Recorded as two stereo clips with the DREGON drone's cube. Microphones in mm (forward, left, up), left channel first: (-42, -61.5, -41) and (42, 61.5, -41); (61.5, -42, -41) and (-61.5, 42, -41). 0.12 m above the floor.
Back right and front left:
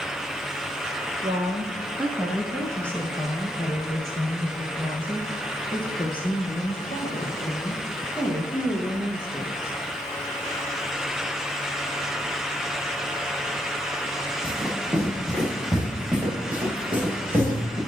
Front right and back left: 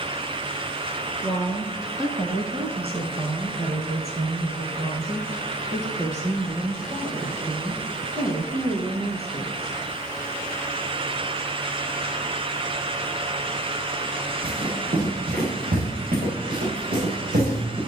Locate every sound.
1.2 s a woman speaking: 95° left, 1.2 m; by 7.8 s 170° right, 3.5 m
8.2 s a woman speaking: 165° left, 2.0 m
14.4 s running footsteps: 155° left, 2.5 m; by 17.8 s 130° left, 3.5 m